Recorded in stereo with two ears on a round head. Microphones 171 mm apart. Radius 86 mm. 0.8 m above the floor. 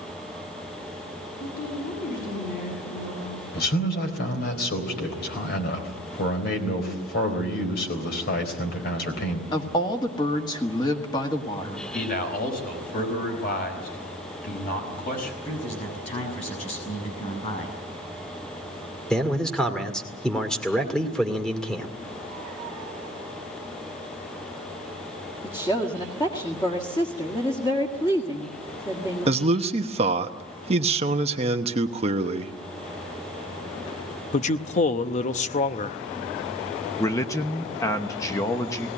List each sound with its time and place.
1.4 s a woman speaking: 50° left (ahead or behind), 7.5 m; by 3.4 s 40° left (ahead or behind), 6.5 m
3.5 s a man speaking: 60° left (ahead or behind), 4 m
9.5 s a woman speaking: 25° left (ahead or behind), 1.7 m
11.9 s a man speaking: 50° left (ahead or behind), 5 m
15.4 s a man speaking: 35° left (ahead or behind), 6.5 m
19.1 s a man speaking: 5° left (ahead or behind), 2 m
25.4 s a woman speaking: 20° left (ahead or behind), 1.9 m
29.3 s a man speaking: 35° right (ahead or behind), 1.0 m
34.3 s a man speaking: 40° left (ahead or behind), 0.8 m
37.0 s a man speaking: 15° left (ahead or behind), 1.0 m